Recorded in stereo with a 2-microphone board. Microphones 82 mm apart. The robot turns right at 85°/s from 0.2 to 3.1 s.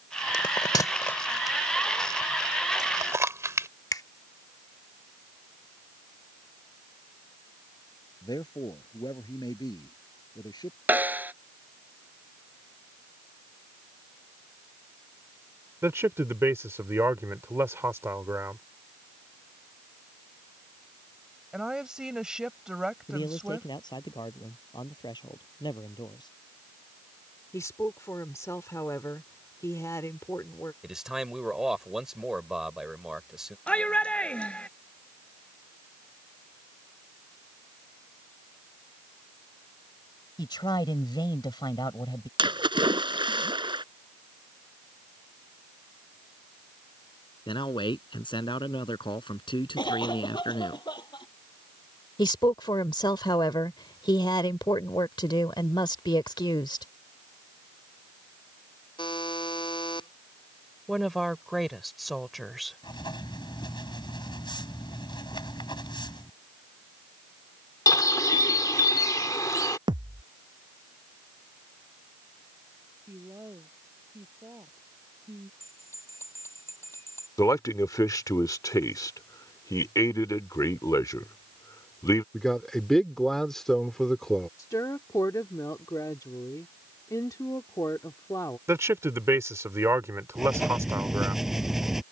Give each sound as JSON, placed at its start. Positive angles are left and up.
{"t": 0.3, "sound": "a bell", "side_deg": 65}
{"t": 3.9, "sound": "a finger snap", "side_deg": 45}
{"t": 8.2, "sound": "a man speaking", "side_deg": 55}
{"t": 10.9, "sound": "a snare drum", "side_deg": -20}
{"t": 15.8, "sound": "a man speaking", "side_deg": -35}
{"t": 21.5, "sound": "a woman speaking", "side_deg": -10}
{"t": 23.1, "sound": "a man speaking", "side_deg": 65}
{"t": 27.5, "sound": "a woman speaking", "side_deg": 40}
{"t": 30.8, "sound": "a man speaking", "side_deg": -5}
{"t": 33.7, "sound": "a shout", "side_deg": 15}
{"t": 40.4, "sound": "a man speaking", "side_deg": 65}
{"t": 42.4, "sound": "a splash", "side_deg": -80}
{"t": 47.5, "sound": "a man speaking", "side_deg": 80}
{"t": 49.8, "sound": "a cough", "side_deg": 65}
{"t": 52.2, "sound": "a woman speaking", "side_deg": 65}
{"t": 59.0, "sound": "a buzzer", "side_deg": 80}
{"t": 60.9, "sound": "a woman speaking", "side_deg": 0}
{"t": 62.8, "sound": "writing", "side_deg": 70}
{"t": 67.9, "sound": "a bird", "side_deg": 45}
{"t": 69.9, "sound": "a thud", "side_deg": -70}
{"t": 73.1, "sound": "a woman speaking", "side_deg": -35}
{"t": 75.6, "sound": "a bell", "side_deg": 30}
{"t": 77.4, "sound": "a man speaking", "side_deg": 45}
{"t": 82.3, "sound": "a man speaking", "side_deg": 5}
{"t": 84.6, "sound": "a woman speaking", "side_deg": 45}
{"t": 88.7, "sound": "a man speaking", "side_deg": -35}
{"t": 90.3, "sound": "writing", "side_deg": -5}